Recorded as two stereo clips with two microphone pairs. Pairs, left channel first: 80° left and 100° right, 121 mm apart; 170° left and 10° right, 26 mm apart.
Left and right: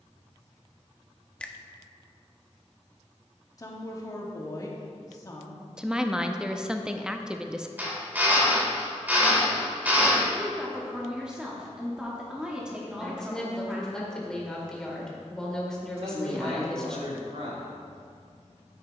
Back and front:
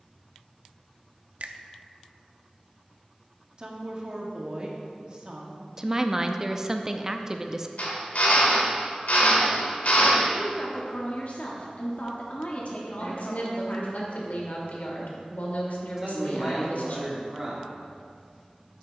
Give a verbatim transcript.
To my mind, there is something active in dis- You got the kernel yourself and thought that I had taken all the Max trouble to sniffed build it. reflectively about the yard, while Noakes nervously eyed his chip. Crop.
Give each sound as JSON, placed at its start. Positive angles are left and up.
{"t": 1.4, "sound": "a finger snap", "azimuth_deg": 5, "distance_m": 0.5}
{"t": 3.6, "sound": "a woman speaking", "azimuth_deg": 30, "distance_m": 1.4}
{"t": 5.8, "sound": "a woman speaking", "azimuth_deg": -20, "distance_m": 0.5}
{"t": 7.8, "sound": "a drill", "azimuth_deg": -175, "distance_m": 1.8}
{"t": 10.3, "sound": "a woman speaking", "azimuth_deg": 180, "distance_m": 1.2}
{"t": 13.0, "sound": "a woman speaking", "azimuth_deg": 165, "distance_m": 1.9}
{"t": 16.0, "sound": "a man speaking", "azimuth_deg": -75, "distance_m": 2.0}